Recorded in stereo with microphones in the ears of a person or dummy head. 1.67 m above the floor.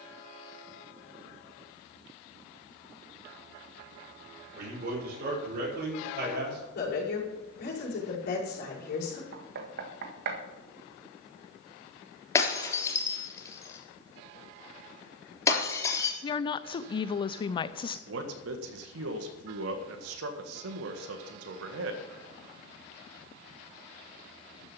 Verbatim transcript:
Are you going to start directly? I asked. Look, your presence at the bedside here is some. We are not so evil as we might suspect. Once Betsy's heels flew up and struck a similar substance overhead.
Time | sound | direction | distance
4.5 | a man speaking | 60° right (ahead or behind) | 6.5 m
6.8 | a woman speaking | 60° left (ahead or behind) | 5.5 m
9.3 | knocking | 55° right (ahead or behind) | 1.5 m
12.3 | breaking glass | 15° left (ahead or behind) | 3.5 m
16.2 | a woman speaking | 30° left (ahead or behind) | 0.6 m
18.1 | a man speaking | 70° right (ahead or behind) | 1.6 m